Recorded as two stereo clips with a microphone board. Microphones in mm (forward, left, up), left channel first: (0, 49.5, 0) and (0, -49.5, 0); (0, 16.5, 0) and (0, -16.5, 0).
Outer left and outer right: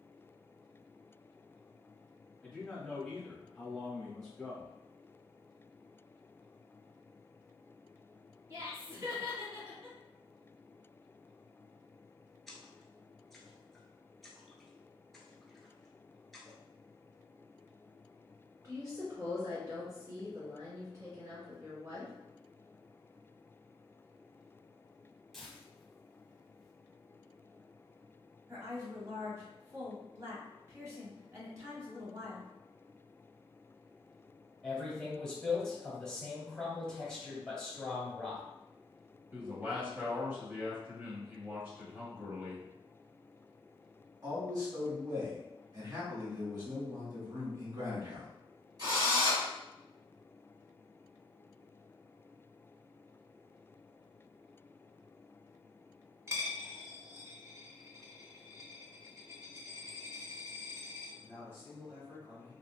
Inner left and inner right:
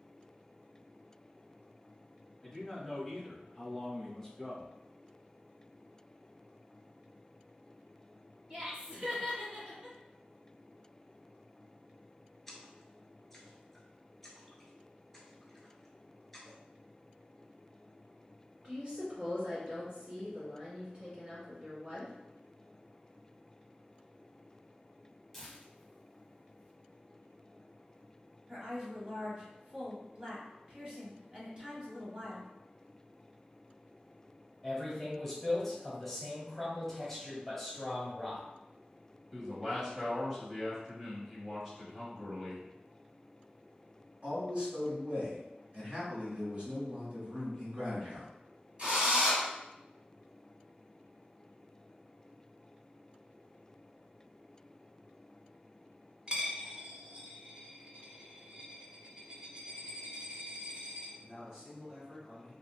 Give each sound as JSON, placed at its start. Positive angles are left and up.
{"t": 2.4, "sound": "a man speaking", "side_deg": 5, "distance_m": 1.5}
{"t": 8.5, "sound": "laughter", "side_deg": -35, "distance_m": 1.8}
{"t": 12.5, "sound": "a splash", "side_deg": 5, "distance_m": 0.8}
{"t": 18.6, "sound": "a woman speaking", "side_deg": -35, "distance_m": 1.7}
{"t": 25.3, "sound": "tearing paper", "side_deg": 0, "distance_m": 1.0}
{"t": 28.5, "sound": "a woman speaking", "side_deg": -30, "distance_m": 1.2}
{"t": 34.6, "sound": "a man speaking", "side_deg": 5, "distance_m": 1.2}
{"t": 39.3, "sound": "a man speaking", "side_deg": -20, "distance_m": 1.1}
{"t": 44.2, "sound": "a man speaking", "side_deg": -40, "distance_m": 1.8}
{"t": 48.8, "sound": "a drill", "side_deg": -45, "distance_m": 1.5}
{"t": 56.3, "sound": "a dropped coin", "side_deg": -35, "distance_m": 0.8}
{"t": 61.2, "sound": "a man speaking", "side_deg": -25, "distance_m": 1.7}